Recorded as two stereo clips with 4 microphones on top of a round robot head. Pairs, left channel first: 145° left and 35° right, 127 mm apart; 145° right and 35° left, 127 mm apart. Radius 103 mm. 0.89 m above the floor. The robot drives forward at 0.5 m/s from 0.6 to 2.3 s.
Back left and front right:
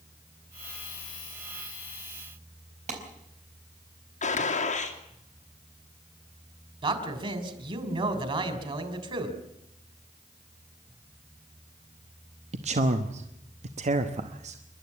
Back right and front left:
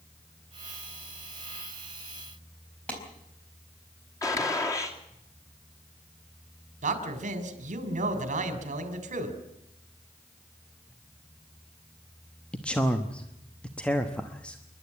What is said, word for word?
Doctor Vince, you know that I am telling the truth. It charms. It terrifies.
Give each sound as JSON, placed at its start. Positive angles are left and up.
{"t": 2.9, "sound": "a clap", "azimuth_deg": -65, "distance_m": 4.5}
{"t": 4.2, "sound": "a gunshot", "azimuth_deg": 150, "distance_m": 2.5}
{"t": 6.8, "sound": "a man speaking", "azimuth_deg": 10, "distance_m": 3.5}
{"t": 12.5, "sound": "a man speaking", "azimuth_deg": -65, "distance_m": 1.1}